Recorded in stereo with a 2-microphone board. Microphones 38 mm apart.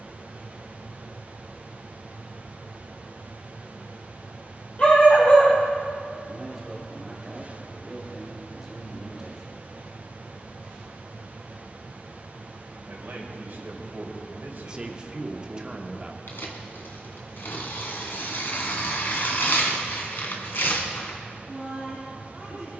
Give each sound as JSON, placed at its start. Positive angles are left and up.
{"t": 4.8, "sound": "a dog barking", "side_deg": 30, "distance_m": 5.0}
{"t": 6.2, "sound": "a man speaking", "side_deg": -10, "distance_m": 2.5}
{"t": 12.9, "sound": "a man speaking", "side_deg": -45, "distance_m": 3.0}
{"t": 14.6, "sound": "a man speaking", "side_deg": -25, "distance_m": 1.2}
{"t": 16.3, "sound": "tearing paper", "side_deg": 60, "distance_m": 2.0}
{"t": 21.5, "sound": "a woman speaking", "side_deg": -5, "distance_m": 5.0}